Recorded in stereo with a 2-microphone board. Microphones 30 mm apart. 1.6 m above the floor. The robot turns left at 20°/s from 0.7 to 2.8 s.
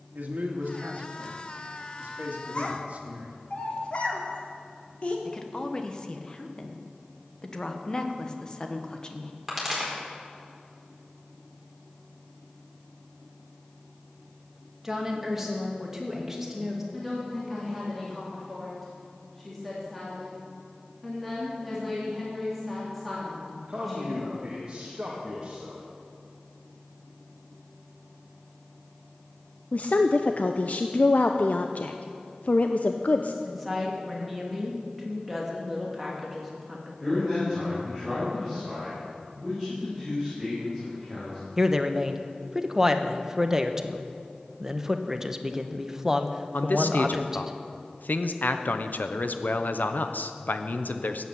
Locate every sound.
0.1 s a man speaking: 85° right, 2.5 m; by 3.4 s 125° right, 2.5 m
2.5 s a child speaking: 40° left (ahead or behind), 2.5 m; by 5.2 s 45° left (ahead or behind), 2.5 m
5.2 s a woman speaking: 25° left (ahead or behind), 1.3 m
9.5 s a pop: centre (ahead or behind), 4.5 m
14.8 s a woman speaking: 15° right (ahead or behind), 3 m
16.9 s a woman speaking: 5° left (ahead or behind), 3.5 m
23.7 s a man speaking: 30° right (ahead or behind), 1.9 m
29.7 s a woman speaking: 55° left (ahead or behind), 0.6 m
33.4 s a woman speaking: centre (ahead or behind), 3 m
37.0 s a man speaking: 10° left (ahead or behind), 6.5 m
41.6 s a man speaking: 15° right (ahead or behind), 0.9 m
46.5 s a man speaking: 80° left, 0.9 m